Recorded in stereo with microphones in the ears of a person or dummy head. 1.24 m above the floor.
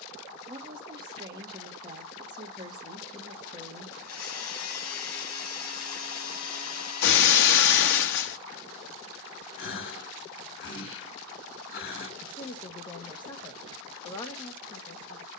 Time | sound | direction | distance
0.5 | a woman speaking | 25° right (ahead or behind) | 1.6 m
4.0 | a blender | 85° left | 2.5 m
7.0 | breaking glass | 55° left (ahead or behind) | 0.8 m
9.6 | a gasp | 65° left (ahead or behind) | 3 m
12.2 | a woman speaking | 20° left (ahead or behind) | 1.1 m